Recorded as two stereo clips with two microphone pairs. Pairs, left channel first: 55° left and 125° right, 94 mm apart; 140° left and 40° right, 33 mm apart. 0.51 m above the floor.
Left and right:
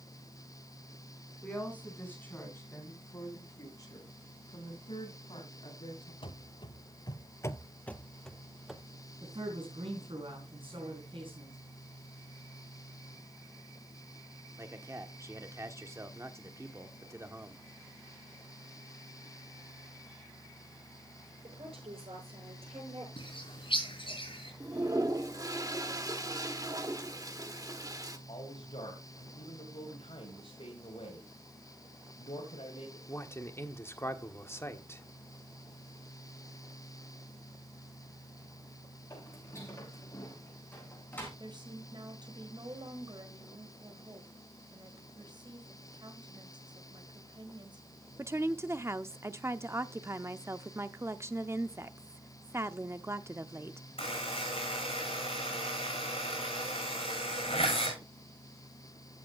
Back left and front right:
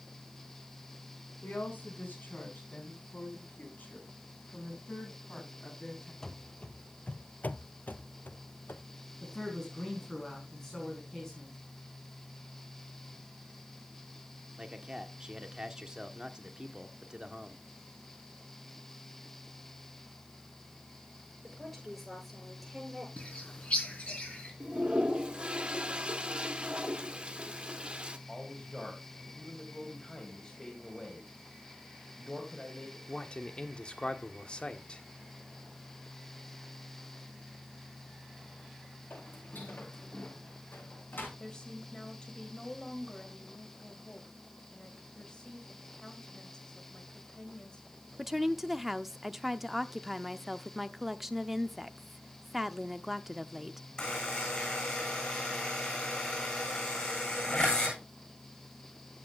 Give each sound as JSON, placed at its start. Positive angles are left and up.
{"t": 1.4, "sound": "a woman speaking", "azimuth_deg": 130, "distance_m": 5.0}
{"t": 6.2, "sound": "running footsteps", "azimuth_deg": 60, "distance_m": 0.9}
{"t": 9.2, "sound": "a man speaking", "azimuth_deg": -150, "distance_m": 4.5}
{"t": 14.6, "sound": "a man speaking", "azimuth_deg": -90, "distance_m": 1.4}
{"t": 21.4, "sound": "a woman speaking", "azimuth_deg": -130, "distance_m": 8.5}
{"t": 23.2, "sound": "a bird", "azimuth_deg": 85, "distance_m": 4.0}
{"t": 24.6, "sound": "a toilet flushing", "azimuth_deg": -90, "distance_m": 1.3}
{"t": 28.3, "sound": "a man speaking", "azimuth_deg": 65, "distance_m": 3.0}
{"t": 33.1, "sound": "a man speaking", "azimuth_deg": 100, "distance_m": 1.5}
{"t": 39.1, "sound": "footsteps", "azimuth_deg": 115, "distance_m": 8.5}
{"t": 41.4, "sound": "a woman speaking", "azimuth_deg": -160, "distance_m": 2.5}
{"t": 48.2, "sound": "a woman speaking", "azimuth_deg": -115, "distance_m": 0.8}
{"t": 54.0, "sound": "a buzzer", "azimuth_deg": 70, "distance_m": 7.5}